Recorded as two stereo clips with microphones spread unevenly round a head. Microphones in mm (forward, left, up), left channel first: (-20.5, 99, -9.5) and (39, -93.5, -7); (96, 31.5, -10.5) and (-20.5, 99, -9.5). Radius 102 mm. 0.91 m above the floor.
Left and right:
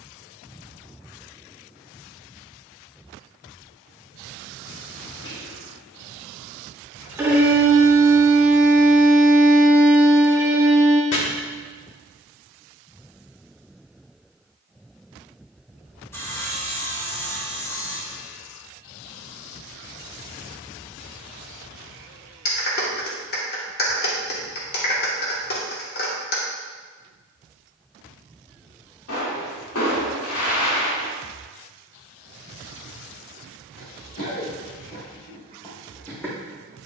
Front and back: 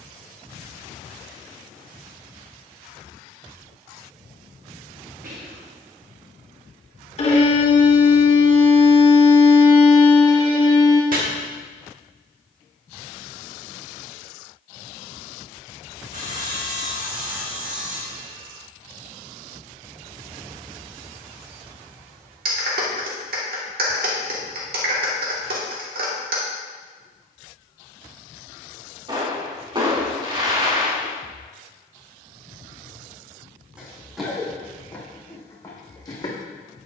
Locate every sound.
5.2 s whispering: 140° left, 0.8 m
7.2 s a violin: 10° left, 2.5 m
11.1 s chopping: 140° left, 1.5 m
16.1 s sawing: 175° right, 1.1 m
22.4 s a clap: 150° left, 1.7 m
29.1 s a pop: 95° left, 2.5 m
33.8 s running footsteps: 70° left, 3 m; by 36.4 s 25° left, 3 m